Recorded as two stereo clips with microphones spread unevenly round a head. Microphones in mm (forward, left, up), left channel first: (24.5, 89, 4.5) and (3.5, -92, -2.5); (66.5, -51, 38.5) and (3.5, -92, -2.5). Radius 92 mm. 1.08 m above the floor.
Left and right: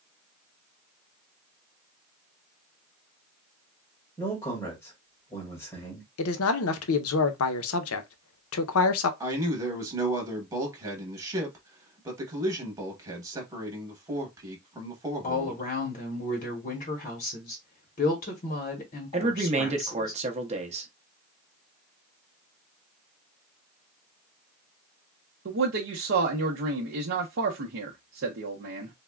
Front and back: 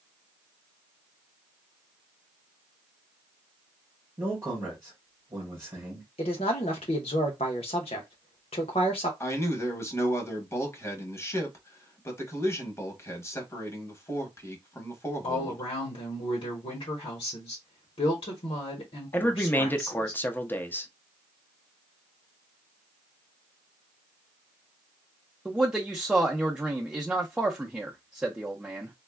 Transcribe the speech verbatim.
No, comrades, one was saying. It is not enough to be absorbed by your subject. To acquire some... I knew there was no other bulkhead in the ship, but the collision bulkhead separating the forepeak from the forehold. All around them were their winter houses, built of mud and... Edward remained at court several days. The wood that you saw in your dream is not far from here, said the old man.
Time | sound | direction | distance
4.2 | a man speaking | 160° left | 1.7 m
6.2 | a man speaking | 85° left | 0.6 m
9.2 | a man speaking | 20° right | 1.0 m
15.2 | a woman speaking | 55° left | 0.9 m
19.1 | a man speaking | 55° right | 0.7 m
25.4 | a man speaking | 75° right | 0.7 m